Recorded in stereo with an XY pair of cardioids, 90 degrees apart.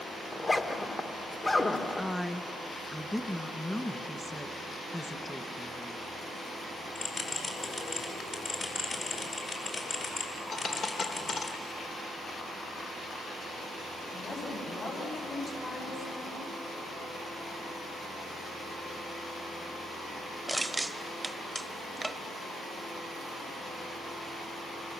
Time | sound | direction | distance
0.3 | a zipper | 25° left | 2.0 m
2.0 | a woman speaking | 15° left | 2 m
7.0 | a bell | 50° left | 5.5 m
10.5 | a dropped coin | 60° left | 3 m
14.1 | a woman speaking | 50° left | 9.5 m
20.5 | crushing | 15° right | 1.1 m